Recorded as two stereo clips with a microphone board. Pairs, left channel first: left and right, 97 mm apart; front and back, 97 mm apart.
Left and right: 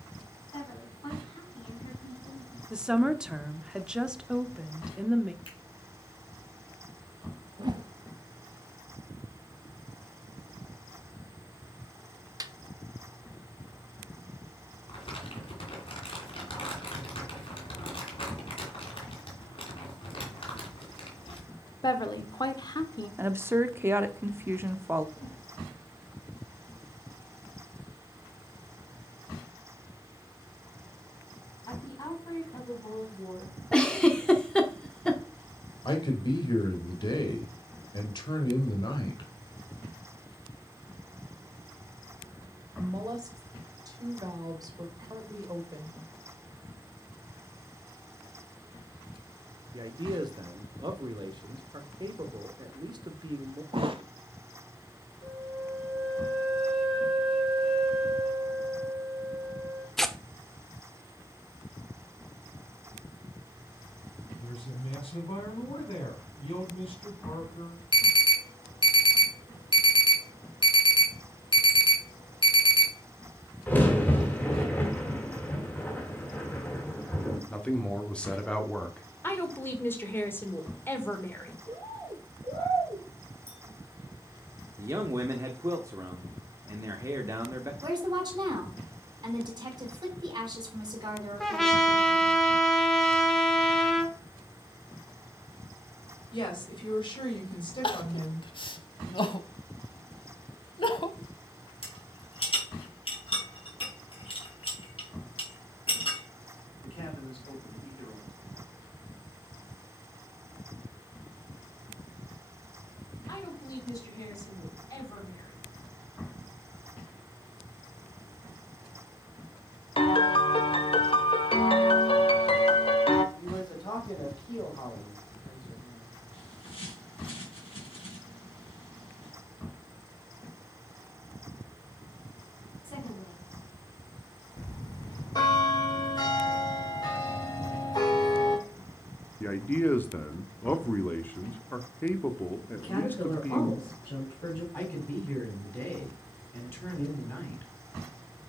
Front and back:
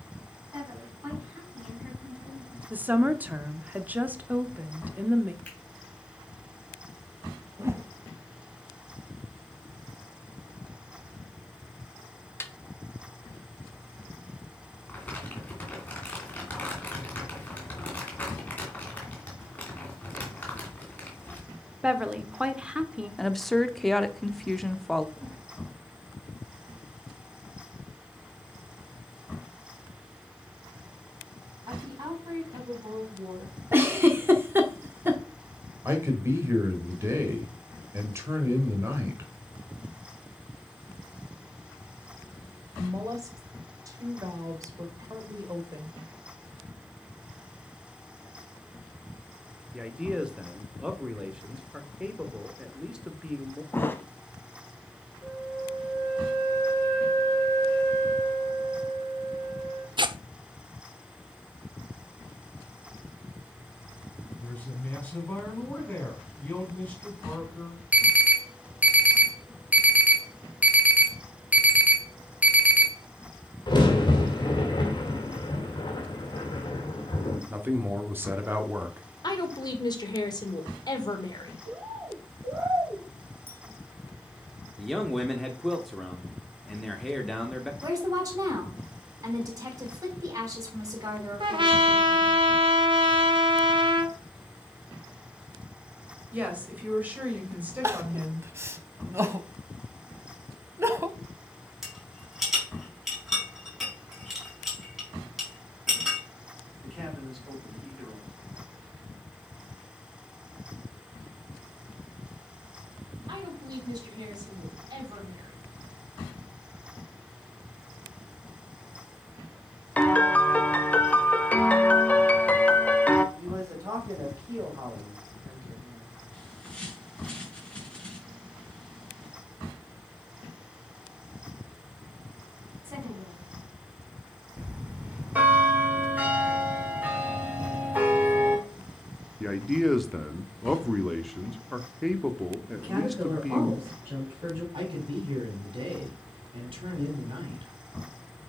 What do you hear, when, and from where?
0.5 s a woman speaking: 115° left, 4 m; by 2.6 s 90° left, 3.5 m
2.7 s a woman speaking: 150° right, 0.7 m
5.5 s a finger snap: 75° left, 3 m
7.6 s a whoosh: 120° right, 0.5 m
12.4 s a snare drum: 55° right, 0.7 m
14.9 s crumpling: 75° left, 3 m
21.8 s a woman speaking: 105° left, 0.9 m
23.2 s a woman speaking: 80° right, 0.7 m
25.1 s a whoosh: 95° left, 4.5 m
31.7 s a woman speaking: 130° left, 5 m
33.7 s a giggle: 155° left, 1.2 m
35.9 s a man speaking: 120° left, 1.8 m
42.8 s a woman speaking: 130° right, 1.9 m
49.7 s a man speaking: 100° right, 1.1 m
53.7 s a thud: 65° right, 0.7 m
55.2 s a flute: 75° left, 3 m
60.0 s tearing paper: 175° left, 0.6 m
64.4 s a man speaking: 80° left, 4 m
67.9 s an alarm: 110° left, 1.8 m
73.7 s a crack: 25° left, 2 m
77.5 s a man speaking: 150° left, 1.2 m
79.2 s a woman speaking: 30° left, 1.6 m
81.7 s a bird: 110° left, 4 m
83.5 s a clink: 115° left, 2.5 m
84.8 s a man speaking: 85° right, 0.9 m
87.8 s a woman speaking: 125° right, 2.5 m
91.4 s a trumpet: 175° left, 1.3 m
96.3 s a woman speaking: 110° left, 3 m
97.8 s crying: 115° left, 0.8 m
101.8 s a rattle: 95° left, 4.5 m
106.8 s a man speaking: 90° left, 4.5 m
113.3 s a woman speaking: 135° left, 3.5 m
120.0 s a piano: 75° left, 0.8 m
123.3 s a man speaking: 125° left, 3.5 m
126.3 s a bird: 80° left, 4.5 m
132.8 s a woman speaking: 115° left, 4 m
134.6 s a bell: 110° left, 1.8 m
139.4 s a man speaking: 85° left, 0.8 m
142.8 s a woman speaking: 115° left, 3.5 m
144.7 s a man speaking: 150° left, 3 m